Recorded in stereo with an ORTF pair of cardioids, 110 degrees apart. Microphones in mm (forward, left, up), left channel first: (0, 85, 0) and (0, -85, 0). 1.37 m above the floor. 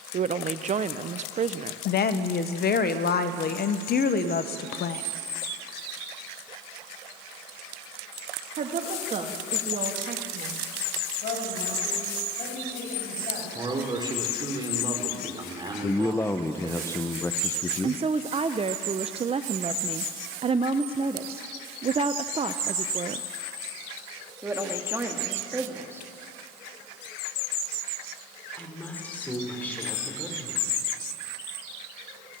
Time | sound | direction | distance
0.1 | a woman speaking | 45° right | 0.8 m
1.9 | a woman speaking | 70° left | 0.7 m
8.6 | a woman speaking | 45° right | 2 m
11.2 | a man speaking | 60° left | 8.5 m
13.5 | a man speaking | 25° right | 4.5 m
15.8 | a man speaking | 15° left | 0.7 m
17.8 | a woman speaking | 35° right | 0.6 m
24.4 | a woman speaking | 15° right | 2.5 m
28.6 | a woman speaking | 10° left | 4.5 m